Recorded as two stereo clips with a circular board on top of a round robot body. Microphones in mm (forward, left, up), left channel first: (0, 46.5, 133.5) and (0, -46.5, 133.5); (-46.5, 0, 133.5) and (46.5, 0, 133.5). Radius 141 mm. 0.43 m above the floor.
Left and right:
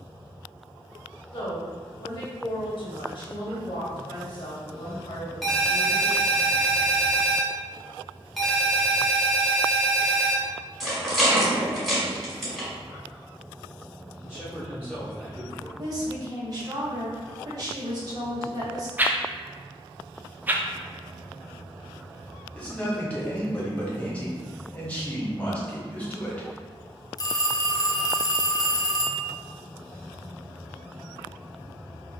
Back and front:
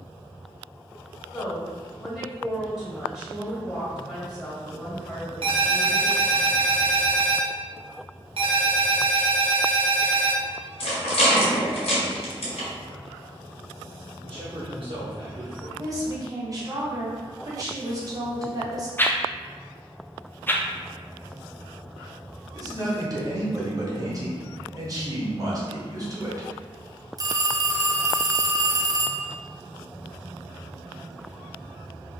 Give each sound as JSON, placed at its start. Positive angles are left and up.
{"t": 1.3, "sound": "a woman speaking", "azimuth_deg": 95, "distance_m": 1.3}
{"t": 5.4, "sound": "a ringtone", "azimuth_deg": 0, "distance_m": 1.0}
{"t": 10.8, "sound": "a rattle", "azimuth_deg": 180, "distance_m": 1.5}
{"t": 14.2, "sound": "a man speaking", "azimuth_deg": -5, "distance_m": 1.6}
{"t": 15.8, "sound": "a woman speaking", "azimuth_deg": -50, "distance_m": 1.9}
{"t": 19.0, "sound": "a whoosh", "azimuth_deg": -140, "distance_m": 0.6}
{"t": 22.6, "sound": "a man speaking", "azimuth_deg": 20, "distance_m": 1.7}
{"t": 27.2, "sound": "a phone ringing", "azimuth_deg": 45, "distance_m": 0.7}